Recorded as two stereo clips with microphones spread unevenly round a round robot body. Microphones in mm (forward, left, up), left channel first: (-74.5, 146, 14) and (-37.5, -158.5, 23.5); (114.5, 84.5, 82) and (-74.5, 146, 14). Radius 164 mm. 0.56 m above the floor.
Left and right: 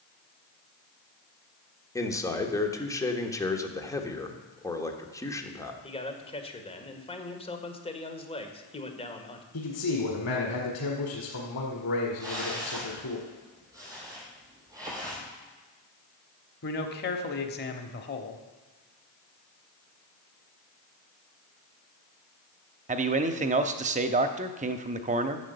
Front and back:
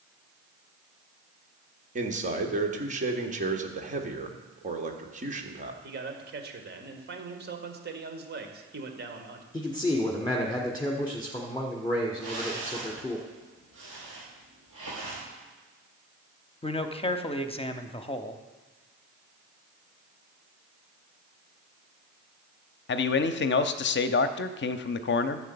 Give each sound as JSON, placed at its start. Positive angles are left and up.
{"t": 1.9, "sound": "a man speaking", "azimuth_deg": 175, "distance_m": 1.6}
{"t": 5.8, "sound": "a man speaking", "azimuth_deg": 165, "distance_m": 1.7}
{"t": 9.5, "sound": "a man speaking", "azimuth_deg": 60, "distance_m": 1.7}
{"t": 12.2, "sound": "a whoosh", "azimuth_deg": -160, "distance_m": 5.0}
{"t": 16.6, "sound": "a man speaking", "azimuth_deg": 55, "distance_m": 1.2}
{"t": 22.9, "sound": "a man speaking", "azimuth_deg": -30, "distance_m": 0.7}